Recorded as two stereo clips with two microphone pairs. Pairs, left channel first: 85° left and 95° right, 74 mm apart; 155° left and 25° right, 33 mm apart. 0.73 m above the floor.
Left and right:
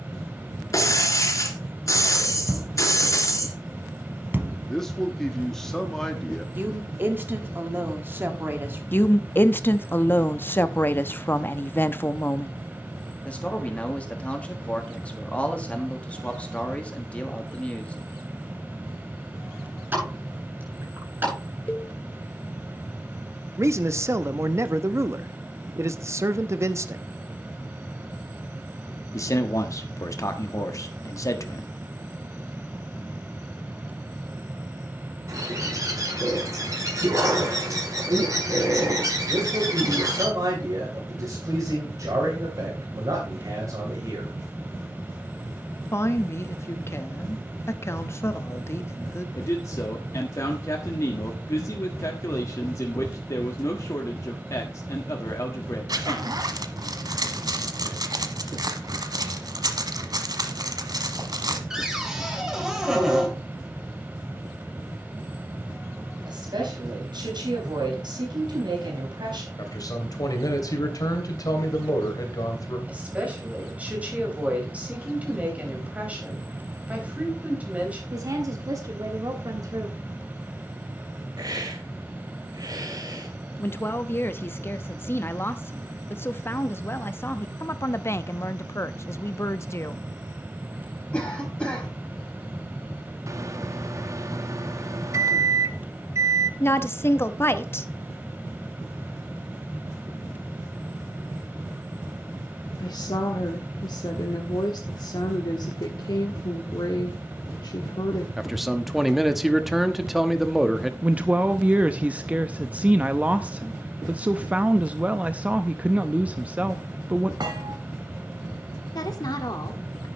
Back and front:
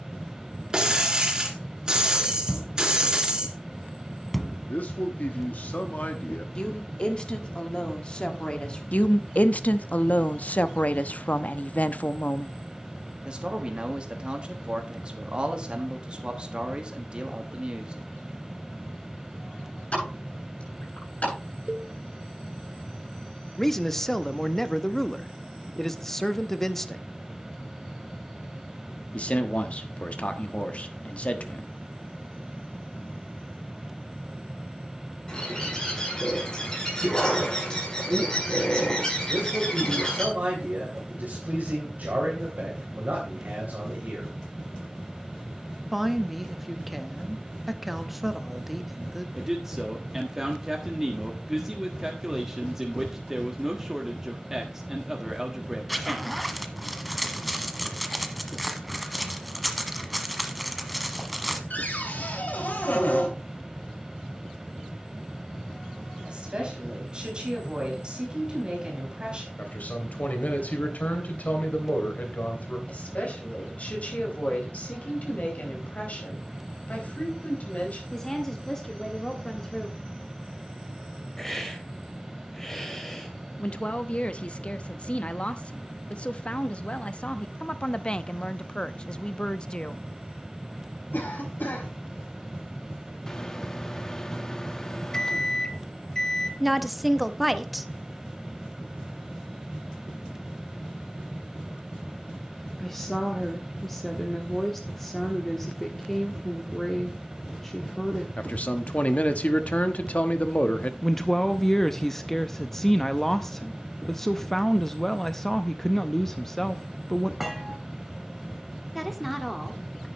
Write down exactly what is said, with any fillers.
This will give you some idea. Human instance alone separate us. Human instance alone separate us from an eventful moment. The store we know is the Township Vortex, where all assemble to swap stories and deal out the news. Reason is seldom or never the ruler. It is the servant of instinct. He sent at once for his talking horse and said to him, This will give you some idea of the displeasing, jarring effect monotony has on the ear. Find me, if you can, a Count Feraldi in the... I did so, and found Captain Nemo busy with calculations in which there was no shortage of X and other algebraic terms. Especially should she avoid seeking to make an impression. After some twenty minutes, he returned to tell me the motor had gone through. Especially should she avoid seeking to make an impression by frequent mention. His hands is blistered where the rope run through. When twelve years he scarce had seen, I lost him. But so found as well, I saw he come up on the bank and learned to perch, as we birds do. Not a single bite. I saw her, he said in a voice that sounded as if it came from the grave. She heard it. After some twenty minutes, he returned to tell me the motor had... When twelve years he scarce had seen, I lost him. But so found as well, I saw he could not lose himself. But when... That is not all.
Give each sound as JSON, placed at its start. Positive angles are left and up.
{"t": 0.7, "sound": "breaking glass", "azimuth_deg": 40, "distance_m": 2.5}
{"t": 2.5, "sound": "a thud", "azimuth_deg": -120, "distance_m": 0.7}
{"t": 4.7, "sound": "a man speaking", "azimuth_deg": 170, "distance_m": 1.1}
{"t": 6.5, "sound": "a woman speaking", "azimuth_deg": -150, "distance_m": 1.7}
{"t": 8.9, "sound": "a woman speaking", "azimuth_deg": 140, "distance_m": 0.7}
{"t": 13.2, "sound": "a man speaking", "azimuth_deg": 20, "distance_m": 1.5}
{"t": 19.9, "sound": "a pop", "azimuth_deg": -155, "distance_m": 8.0}
{"t": 21.7, "sound": "a cowbell", "azimuth_deg": 20, "distance_m": 0.7}
{"t": 23.6, "sound": "a man speaking", "azimuth_deg": -130, "distance_m": 0.6}
{"t": 29.1, "sound": "a man speaking", "azimuth_deg": 120, "distance_m": 1.2}
{"t": 35.3, "sound": "a bird", "azimuth_deg": -135, "distance_m": 6.0}
{"t": 39.3, "sound": "a man speaking", "azimuth_deg": -60, "distance_m": 3.5}
{"t": 45.9, "sound": "a woman speaking", "azimuth_deg": 60, "distance_m": 1.0}
{"t": 49.4, "sound": "a man speaking", "azimuth_deg": 50, "distance_m": 1.4}
{"t": 55.9, "sound": "a zipper", "azimuth_deg": -115, "distance_m": 1.2}
{"t": 61.7, "sound": "a cupboard door", "azimuth_deg": -175, "distance_m": 2.5}
{"t": 66.3, "sound": "a woman speaking", "azimuth_deg": -85, "distance_m": 4.5}
{"t": 69.6, "sound": "a man speaking", "azimuth_deg": 120, "distance_m": 3.0}
{"t": 72.9, "sound": "a woman speaking", "azimuth_deg": -165, "distance_m": 4.5}
{"t": 78.1, "sound": "a woman speaking", "azimuth_deg": -130, "distance_m": 1.3}
{"t": 81.4, "sound": "a hiss", "azimuth_deg": -125, "distance_m": 2.0}
{"t": 83.6, "sound": "a man speaking", "azimuth_deg": 130, "distance_m": 0.8}
{"t": 87.6, "sound": "a woman speaking", "azimuth_deg": 110, "distance_m": 0.6}
{"t": 91.1, "sound": "a cough", "azimuth_deg": 160, "distance_m": 5.0}
{"t": 93.3, "sound": "a microwave", "azimuth_deg": -135, "distance_m": 0.7}
{"t": 96.6, "sound": "a woman speaking", "azimuth_deg": 65, "distance_m": 0.8}
{"t": 102.8, "sound": "a woman speaking", "azimuth_deg": 75, "distance_m": 1.3}
{"t": 108.4, "sound": "a man speaking", "azimuth_deg": 180, "distance_m": 1.1}
{"t": 111.0, "sound": "a man speaking", "azimuth_deg": -145, "distance_m": 0.6}
{"t": 117.4, "sound": "a thud", "azimuth_deg": -110, "distance_m": 1.8}
{"t": 119.0, "sound": "a woman speaking", "azimuth_deg": 65, "distance_m": 1.7}